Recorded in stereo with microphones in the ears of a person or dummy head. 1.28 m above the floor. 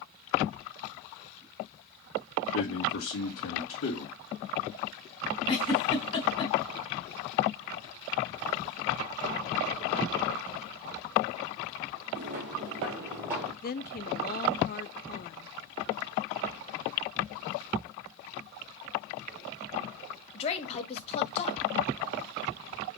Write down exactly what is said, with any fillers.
Pending proceed ten two. Then came a long, hard climb. Drain pipe is plugged up.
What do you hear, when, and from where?
2.5 s a man speaking: 80° left, 2 m
5.5 s a giggle: 35° left (ahead or behind), 3.5 m
12.2 s footsteps: 50° right (ahead or behind), 2.0 m; by 13.5 s centre (ahead or behind), 1.8 m
13.6 s a woman speaking: 40° left (ahead or behind), 0.6 m
20.3 s a woman speaking: 35° left (ahead or behind), 1.9 m